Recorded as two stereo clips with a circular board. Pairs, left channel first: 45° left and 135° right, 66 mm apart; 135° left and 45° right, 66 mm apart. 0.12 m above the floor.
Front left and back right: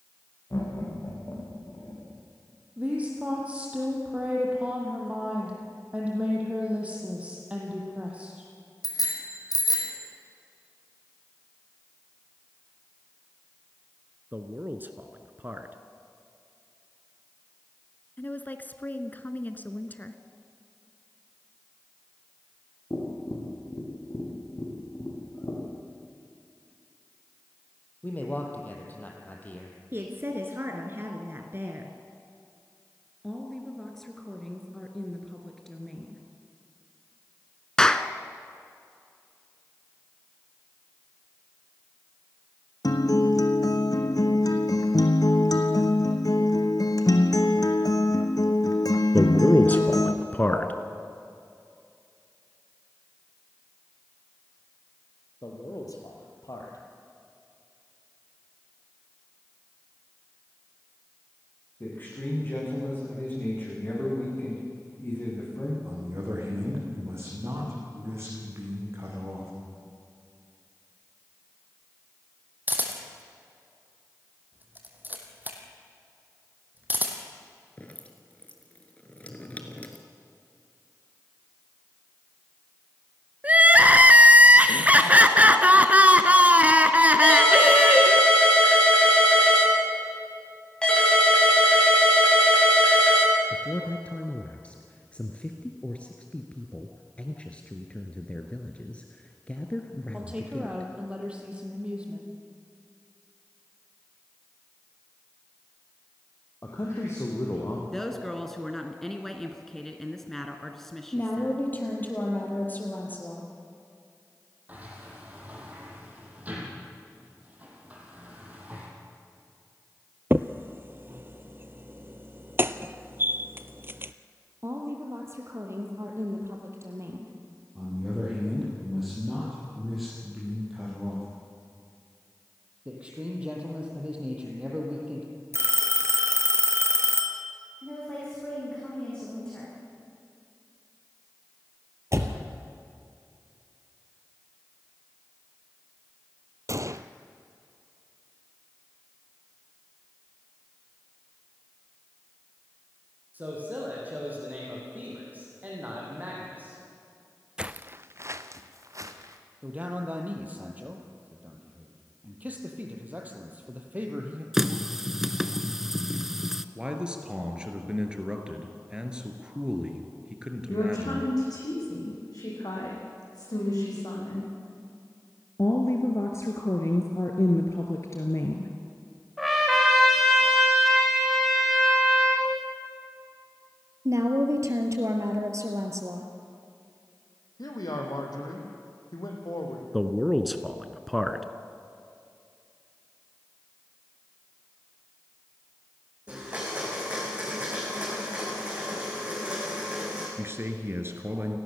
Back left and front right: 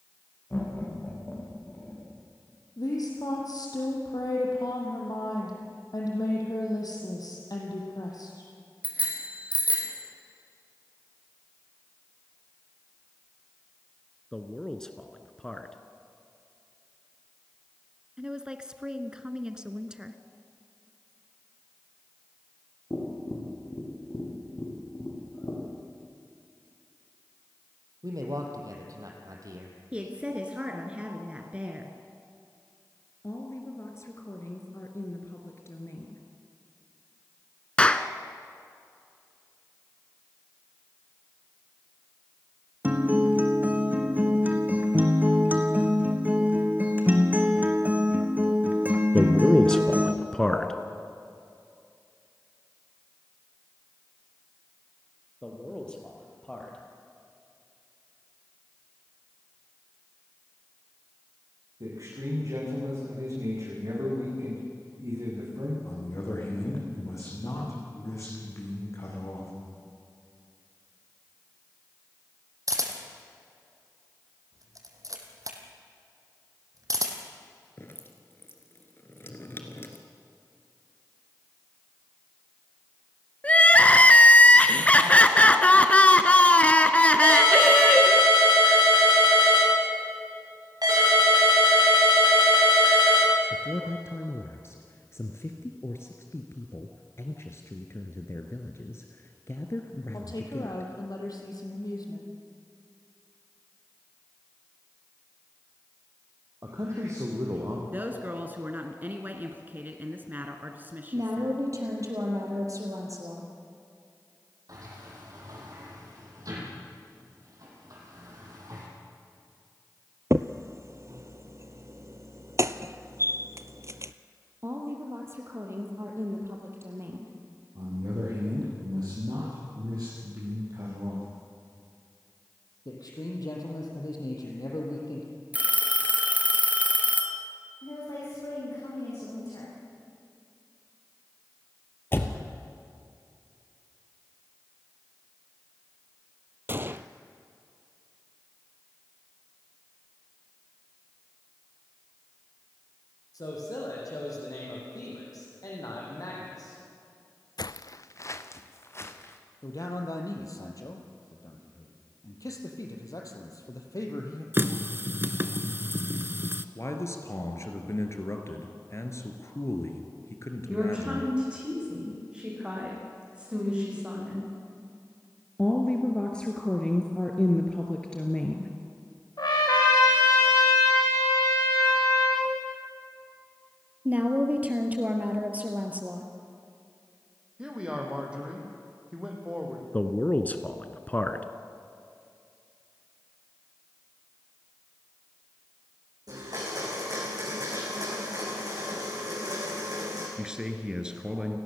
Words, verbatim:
These thoughts still preyed upon her mind and made her listless and depressed. The world's falling apart. And it was like spring coming into winter. We may walk together tonight, my dear. He had set his heart on having that bear. All LibriVox recordings are in the public domain. The world's falling apart. The world's falling apart. The extreme gentleness of his nature never weakened either the firm. On the other hand, you must not risk being cut off. Before that time elapsed, some fifty or sixty people, anxious to return to their villages, gathered round I'll take the her gate. out and let her see some amusement. A country so little on. Those girls who are not in any way implicated in this matter are dismissed. Now we'll return to our matter of Sir Lancelot. Recordings are in the public domain. On the other hand, you must not risk being cut off. The extreme gentleness of his nature never weakened. And it was like spring coming into winter. So Scylla chose the name of Felix and not of Magnus. Go down on thy knees, Sancho, said Don Quixote, and kiss the feet of his excellence for the favor he had done. Why this taunt should have been interrupted, and so cruelly, he couldn't You're imagine. You're trying to tease me, she cried, as soon as she saw him. All LibriVox recordings are in the public domain. Now we'll return to our matter of Sir Lancelot. Here we are, Marjorie. He went forward. The world's falling apart. You say he has called on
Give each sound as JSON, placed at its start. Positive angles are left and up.
{"t": 0.5, "sound": "laughter", "azimuth_deg": 80, "distance_m": 8.5}
{"t": 2.8, "sound": "a woman speaking", "azimuth_deg": 155, "distance_m": 3.5}
{"t": 8.8, "sound": "a bicycle bell", "azimuth_deg": 25, "distance_m": 3.5}
{"t": 14.3, "sound": "a man speaking", "azimuth_deg": -150, "distance_m": 1.3}
{"t": 18.2, "sound": "a woman speaking", "azimuth_deg": 20, "distance_m": 1.2}
{"t": 22.9, "sound": "tapping", "azimuth_deg": 90, "distance_m": 5.5}
{"t": 28.0, "sound": "a man speaking", "azimuth_deg": -20, "distance_m": 3.5}
{"t": 29.9, "sound": "a woman speaking", "azimuth_deg": -105, "distance_m": 1.7}
{"t": 33.2, "sound": "a woman speaking", "azimuth_deg": 125, "distance_m": 2.5}
{"t": 37.8, "sound": "a clap", "azimuth_deg": 100, "distance_m": 0.8}
{"t": 42.8, "sound": "a guitar", "azimuth_deg": 20, "distance_m": 1.4}
{"t": 49.1, "sound": "a man speaking", "azimuth_deg": 70, "distance_m": 1.2}
{"t": 55.4, "sound": "a man speaking", "azimuth_deg": 60, "distance_m": 4.0}
{"t": 61.8, "sound": "a man speaking", "azimuth_deg": -15, "distance_m": 9.5}
{"t": 65.8, "sound": "a man speaking", "azimuth_deg": 175, "distance_m": 7.5}
{"t": 72.7, "sound": "a camera shutter", "azimuth_deg": -75, "distance_m": 2.5}
{"t": 77.8, "sound": "dripping", "azimuth_deg": 100, "distance_m": 1.9}
{"t": 83.4, "sound": "crying", "azimuth_deg": -175, "distance_m": 1.1}
{"t": 87.2, "sound": "a ringtone", "azimuth_deg": -30, "distance_m": 10.0}
{"t": 93.5, "sound": "a man speaking", "azimuth_deg": 110, "distance_m": 1.5}
{"t": 100.1, "sound": "a woman speaking", "azimuth_deg": 150, "distance_m": 3.5}
{"t": 106.6, "sound": "a man speaking", "azimuth_deg": 0, "distance_m": 3.5}
{"t": 107.9, "sound": "a woman speaking", "azimuth_deg": -35, "distance_m": 1.5}
{"t": 111.1, "sound": "a woman speaking", "azimuth_deg": -15, "distance_m": 4.0}
{"t": 114.7, "sound": "a sliding door", "azimuth_deg": -70, "distance_m": 5.5}
{"t": 120.3, "sound": "a crack", "azimuth_deg": -85, "distance_m": 0.7}
{"t": 124.6, "sound": "a woman speaking", "azimuth_deg": -90, "distance_m": 3.0}
{"t": 127.8, "sound": "a man speaking", "azimuth_deg": -50, "distance_m": 4.5}
{"t": 132.8, "sound": "a man speaking", "azimuth_deg": 150, "distance_m": 3.5}
{"t": 135.5, "sound": "a phone ringing", "azimuth_deg": -105, "distance_m": 1.7}
{"t": 137.8, "sound": "a woman speaking", "azimuth_deg": 120, "distance_m": 8.0}
{"t": 142.1, "sound": "a door slam", "azimuth_deg": -170, "distance_m": 1.7}
{"t": 146.7, "sound": "a gunshot", "azimuth_deg": -100, "distance_m": 0.7}
{"t": 153.3, "sound": "a man speaking", "azimuth_deg": 160, "distance_m": 6.0}
{"t": 157.6, "sound": "footsteps", "azimuth_deg": 145, "distance_m": 0.5}
{"t": 159.6, "sound": "a man speaking", "azimuth_deg": 160, "distance_m": 3.0}
{"t": 164.5, "sound": "a running tap", "azimuth_deg": -55, "distance_m": 0.8}
{"t": 166.8, "sound": "a man speaking", "azimuth_deg": 155, "distance_m": 2.5}
{"t": 170.7, "sound": "a woman speaking", "azimuth_deg": 30, "distance_m": 7.5}
{"t": 175.6, "sound": "a woman speaking", "azimuth_deg": 65, "distance_m": 1.6}
{"t": 179.4, "sound": "a trumpet", "azimuth_deg": 135, "distance_m": 4.0}
{"t": 184.1, "sound": "a woman speaking", "azimuth_deg": -110, "distance_m": 2.5}
{"t": 187.6, "sound": "a man speaking", "azimuth_deg": 30, "distance_m": 4.5}
{"t": 189.9, "sound": "a man speaking", "azimuth_deg": 135, "distance_m": 1.1}
{"t": 196.3, "sound": "a blender", "azimuth_deg": -65, "distance_m": 8.0}
{"t": 200.4, "sound": "a man speaking", "azimuth_deg": -115, "distance_m": 1.8}